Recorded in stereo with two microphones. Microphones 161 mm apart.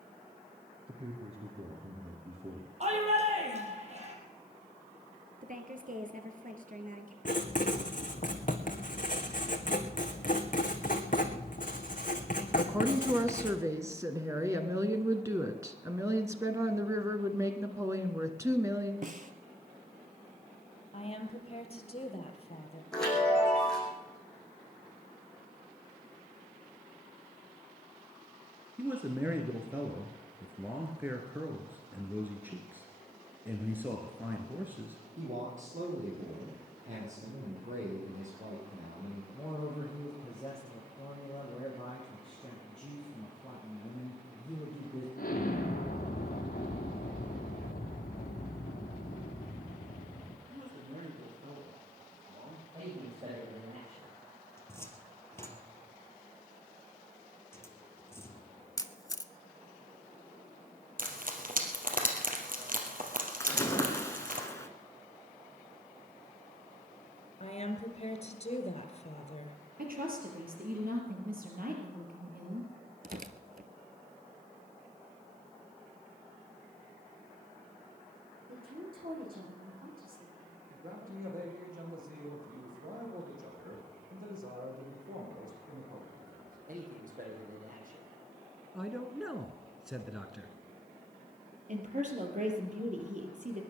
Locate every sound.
0.9 s a man speaking: 40° right (ahead or behind), 2.5 m
2.8 s a shout: 45° right (ahead or behind), 5 m
5.4 s a woman speaking: 55° right (ahead or behind), 2 m
7.2 s writing: 55° left (ahead or behind), 2.0 m
12.6 s a woman speaking: 20° right (ahead or behind), 1.2 m
19.0 s a snare drum: 55° right (ahead or behind), 1.3 m
20.9 s a woman speaking: 40° left (ahead or behind), 2.5 m
22.9 s a chime: 5° left (ahead or behind), 5 m
28.8 s a man speaking: 10° right (ahead or behind), 1.9 m
35.2 s a man speaking: 50° right (ahead or behind), 4.5 m
39.3 s a man speaking: 5° left (ahead or behind), 4.5 m
45.2 s an explosion: 60° left (ahead or behind), 3 m
50.5 s a man speaking: 50° right (ahead or behind), 8 m
52.7 s a man speaking: 40° right (ahead or behind), 9.5 m
54.6 s a cupboard door: 15° left (ahead or behind), 2 m
58.8 s a camera shutter: 25° left (ahead or behind), 0.7 m
61.0 s frying: 60° right (ahead or behind), 3 m
63.4 s a splash: 20° left (ahead or behind), 1.9 m
67.4 s a woman speaking: 45° left (ahead or behind), 2 m
69.8 s a woman speaking: 65° right (ahead or behind), 3 m
73.0 s tearing paper: 65° right (ahead or behind), 1.0 m
78.5 s a woman speaking: 65° right (ahead or behind), 8 m
80.7 s a man speaking: 60° right (ahead or behind), 7 m
86.7 s a man speaking: 55° right (ahead or behind), 4.5 m
88.7 s a man speaking: 5° right (ahead or behind), 1.2 m
91.7 s a woman speaking: 50° right (ahead or behind), 4 m